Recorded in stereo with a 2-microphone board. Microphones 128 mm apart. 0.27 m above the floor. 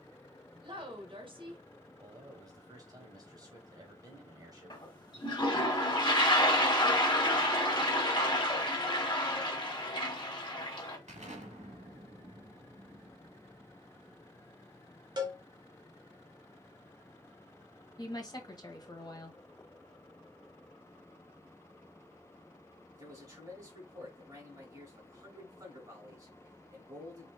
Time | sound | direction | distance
0.6 | a woman speaking | 40° right (ahead or behind) | 1.6 m
2.0 | a man speaking | 30° right (ahead or behind) | 1.6 m
4.7 | a toilet flushing | 35° left (ahead or behind) | 1.2 m
11.1 | an explosion | 65° right (ahead or behind) | 0.9 m
15.2 | a cowbell | 35° right (ahead or behind) | 1.1 m
18.0 | a woman speaking | 30° left (ahead or behind) | 1.2 m
22.9 | a man speaking | 25° right (ahead or behind) | 3 m